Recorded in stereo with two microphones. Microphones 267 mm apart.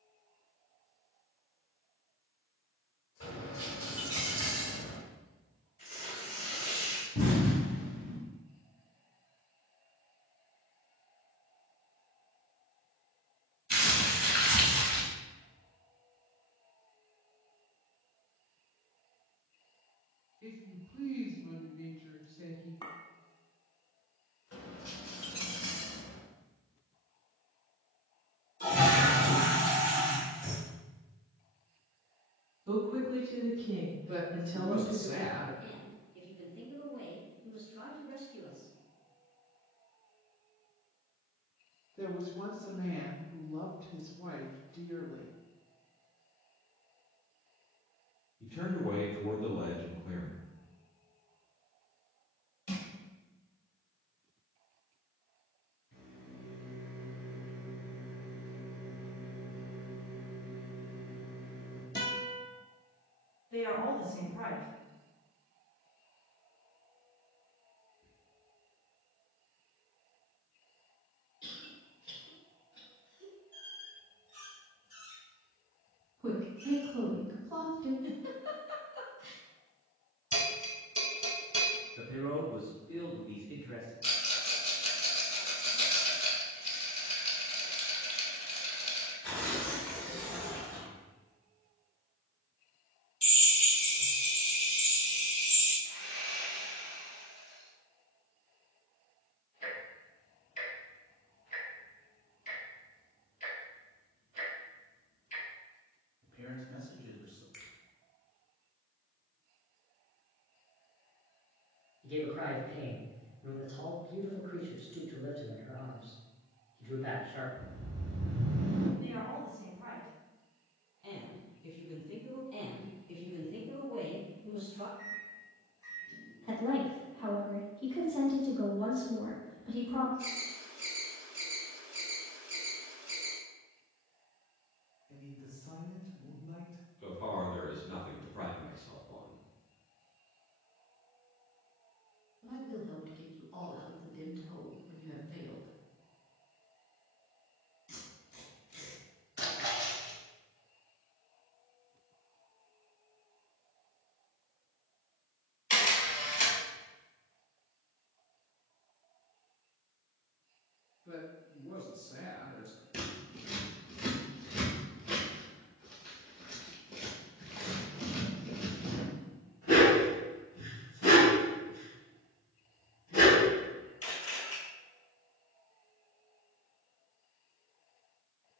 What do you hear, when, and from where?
3.2 s a dropped coin: 60° left (ahead or behind), 2.0 m
5.8 s tearing paper: 30° left (ahead or behind), 1.5 m
7.2 s an explosion: 30° left (ahead or behind), 1.4 m
13.7 s crumpling: 35° right (ahead or behind), 0.7 m
20.4 s a woman speaking: 15° right (ahead or behind), 1.1 m
22.8 s a clink: 15° left (ahead or behind), 0.6 m
24.5 s a dropped coin: 60° left (ahead or behind), 1.1 m
28.6 s a toilet flushing: 40° left (ahead or behind), 2.0 m
32.7 s a woman speaking: 20° right (ahead or behind), 1.0 m
34.1 s a man speaking: 20° right (ahead or behind), 1.2 m
35.6 s a woman speaking: 40° left (ahead or behind), 1.8 m
42.0 s a woman speaking: 35° left (ahead or behind), 1.3 m
48.4 s a man speaking: 30° left (ahead or behind), 1.4 m
52.7 s crushing: 60° left (ahead or behind), 1.7 m
55.9 s a microwave: 50° left (ahead or behind), 1.7 m
62.0 s a guitar: 40° left (ahead or behind), 1.2 m
63.5 s a woman speaking: 20° left (ahead or behind), 1.5 m
68.0 s whispering: 30° left (ahead or behind), 1.5 m
71.4 s a cough: 20° left (ahead or behind), 1.2 m
73.5 s a squeak: 60° left (ahead or behind), 2.0 m
76.2 s a woman speaking: 10° right (ahead or behind), 1.3 m
78.0 s a giggle: 50° right (ahead or behind), 0.7 m
80.3 s a bell: 25° right (ahead or behind), 0.8 m
82.0 s a man speaking: 15° left (ahead or behind), 1.5 m
84.0 s a rattle: 25° left (ahead or behind), 0.6 m
89.2 s tearing paper: 5° left (ahead or behind), 0.9 m
93.2 s a drill: 60° left (ahead or behind), 0.9 m
95.8 s sawing: 40° left (ahead or behind), 1.4 m
99.6 s ticking: 30° left (ahead or behind), 0.8 m
106.2 s a man speaking: 30° left (ahead or behind), 1.8 m
107.5 s a finger snap: centre (ahead or behind), 1.0 m
112.0 s a man speaking: 25° left (ahead or behind), 1.6 m
117.6 s a whoosh: 70° right (ahead or behind), 0.5 m
119.0 s a woman speaking: 15° right (ahead or behind), 1.0 m
121.0 s a woman speaking: 15° right (ahead or behind), 1.3 m
122.5 s a woman speaking: 25° right (ahead or behind), 1.2 m
125.0 s a microwave: 15° right (ahead or behind), 0.9 m
126.5 s a woman speaking: 20° left (ahead or behind), 1.0 m
130.2 s an alarm: 10° right (ahead or behind), 1.0 m
135.1 s a man speaking: 35° left (ahead or behind), 1.4 m
137.0 s a man speaking: 25° left (ahead or behind), 1.6 m
142.4 s a woman speaking: centre (ahead or behind), 1.3 m
147.9 s tape being pulled: 25° left (ahead or behind), 1.1 m
149.4 s a splash: 40° left (ahead or behind), 0.7 m
155.7 s a camera shutter: 30° left (ahead or behind), 0.6 m
161.1 s a man speaking: 60° left (ahead or behind), 1.9 m
162.9 s scissors: centre (ahead or behind), 1.0 m
169.7 s a dog barking: 75° left (ahead or behind), 1.7 m
174.0 s a camera shutter: 60° left (ahead or behind), 1.2 m